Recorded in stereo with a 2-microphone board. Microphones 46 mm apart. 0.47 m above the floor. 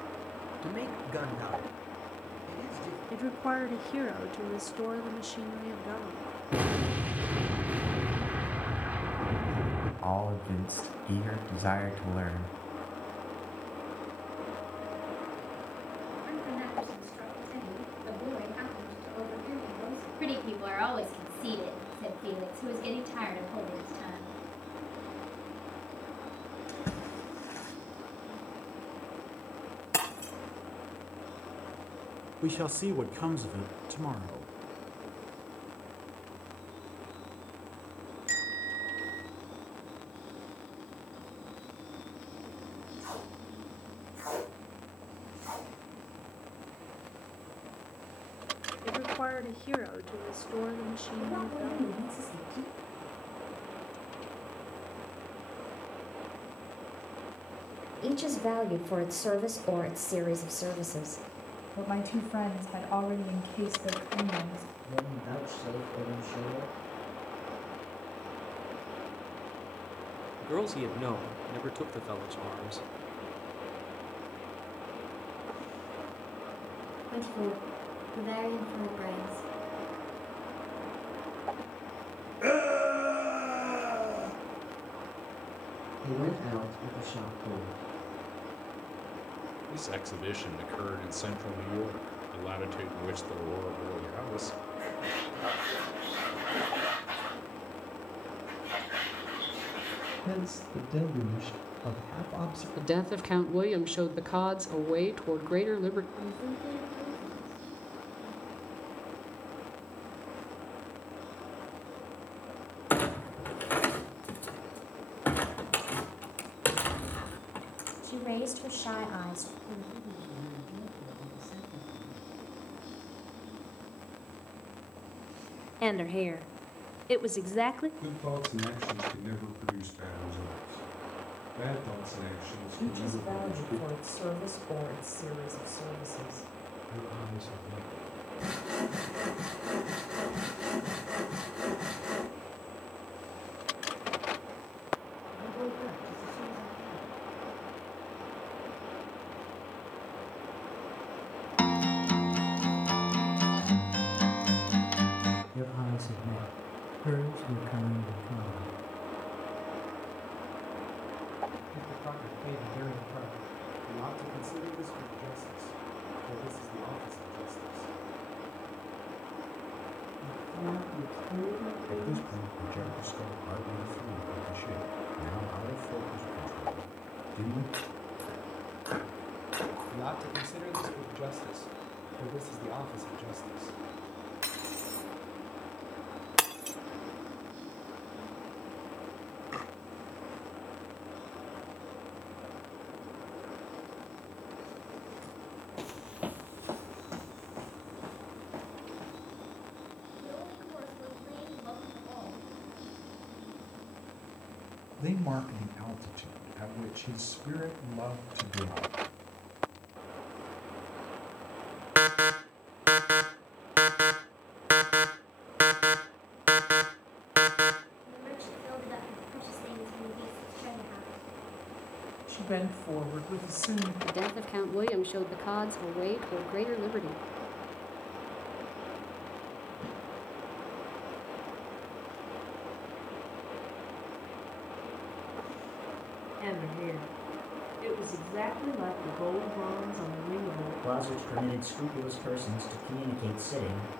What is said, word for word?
To make Gundam, it is difficult. It required a hero to restore the machinery of government. All evinced eager desire to learn. When Fernandez struck ten, the boy happened to overhear the voice. Pretty people are always conceited, said Felix, who was getting tired of holding his tongue. We shall see what comes of it tomorrow. It required a hero to restore the machinery of government. Each is valued for its service or its series of services. But my two friends had already encased their claims. Then vouchsafe for them, sure. The girls he had known never took the fellow's arms. twenty-four. Bavarian for the brains. He went out with a sharp pull. This exhibition occurred in central New York, the latitude in which the Aurora Borealis. Hence the deluge of half-observed. The death of Count William showed the Cods a way toward greater liberty. She raised her shy eyes. And her hair. It was exactly... Good thoughts and actions can never produce bad results. Bad thoughts and actions can never produce... Each is valued for its service or its series of services. Your eyes are lit. Your eyes have met. Hers were kind and calm. If the Proctor paid a very part, you ought to consider this with justice, for this is the office of justice. At this point, the gyroscope hardly flew with the ship, now out of focus control. Do you? You ought to consider this with justice, for this is the office of justice. They mark the altitude at which his spirit loved to dwell. The merchant filled it up with precious things from the beast's treasure house. She bent forward with a sin. The death of Count William showed the Cods a way toward greater liberty. And her hair. It was exactly like the gold bronze on the ring of her. Closets permitted scrupulous persons to communicate sitting,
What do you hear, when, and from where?
0.6 s a man speaking: 25° right (ahead or behind), 0.9 m; by 3.0 s 70° right (ahead or behind), 3.5 m
3.1 s a woman speaking: centre (ahead or behind), 0.7 m
6.5 s an explosion: 35° right (ahead or behind), 1.1 m
10.0 s a man speaking: 40° left (ahead or behind), 2.5 m
16.3 s a woman speaking: 45° right (ahead or behind), 8 m
20.2 s a woman speaking: 35° right (ahead or behind), 5.5 m
26.7 s a splash: 70° left (ahead or behind), 3 m
29.9 s breaking glass: 80° left, 3.5 m
32.4 s a man speaking: 45° right (ahead or behind), 1.0 m
38.3 s a bell: 60° right (ahead or behind), 5 m
43.0 s tape being pulled: 55° right (ahead or behind), 6.5 m
48.8 s a woman speaking: 25° left (ahead or behind), 1.3 m
51.2 s a woman speaking: 70° right (ahead or behind), 9 m
58.0 s a woman speaking: centre (ahead or behind), 1.6 m
61.7 s a woman speaking: 70° left (ahead or behind), 3.5 m
64.8 s a man speaking: 80° right, 7 m
70.4 s a man speaking: 10° right (ahead or behind), 0.9 m
77.1 s a woman speaking: 50° right (ahead or behind), 5.5 m
82.4 s a shout: 50° right (ahead or behind), 8 m
86.0 s a man speaking: 80° right, 8 m
89.7 s a man speaking: centre (ahead or behind), 1.5 m
94.8 s a squeak: 80° right, 9 m
100.2 s a man speaking: 10° left (ahead or behind), 1.7 m
102.8 s a woman speaking: 20° right (ahead or behind), 1.1 m
106.1 s a woman speaking: 15° right (ahead or behind), 2.5 m
112.9 s a clunk: 45° left (ahead or behind), 1.8 m
118.0 s a woman speaking: 70° left (ahead or behind), 2.5 m
119.6 s a woman speaking: 80° right, 8.5 m
125.8 s a woman speaking: 15° left (ahead or behind), 0.7 m
128.0 s a man speaking: 65° right (ahead or behind), 7.5 m
132.8 s a woman speaking: 60° left (ahead or behind), 3 m
136.9 s a man speaking: 25° right (ahead or behind), 4.5 m
138.4 s sawing: 15° right (ahead or behind), 2.5 m
145.4 s a man speaking: 60° right (ahead or behind), 8 m
151.6 s a guitar: 35° left (ahead or behind), 0.5 m
155.5 s a man speaking: 75° left (ahead or behind), 3 m
161.7 s a man speaking: 65° left (ahead or behind), 3 m
163.9 s a man speaking: 75° right (ahead or behind), 4.5 m
170.2 s a woman speaking: 45° right (ahead or behind), 7.5 m
171.9 s a man speaking: 60° left (ahead or behind), 2 m
177.7 s chopping: 50° right (ahead or behind), 9 m
179.9 s a man speaking: 20° right (ahead or behind), 2.5 m
184.4 s cutlery clinking: 75° right (ahead or behind), 2.0 m
186.4 s breaking glass: 5° right (ahead or behind), 0.7 m
189.5 s chopping: 80° right, 7.5 m
195.8 s footsteps: 5° left (ahead or behind), 0.8 m; by 199.4 s 75° right (ahead or behind), 4.5 m
200.2 s a woman speaking: 5° right (ahead or behind), 7 m
205.0 s a man speaking: 70° right (ahead or behind), 3 m
212.0 s an alarm: 45° right (ahead or behind), 1.1 m
218.0 s a woman speaking: 50° right (ahead or behind), 7 m
222.3 s a woman speaking: 65° left (ahead or behind), 3 m
224.0 s a woman speaking: 35° left (ahead or behind), 0.9 m
229.8 s a snare drum: 25° right (ahead or behind), 5 m
236.4 s a woman speaking: 30° right (ahead or behind), 5 m
240.8 s a man speaking: 45° right (ahead or behind), 2.5 m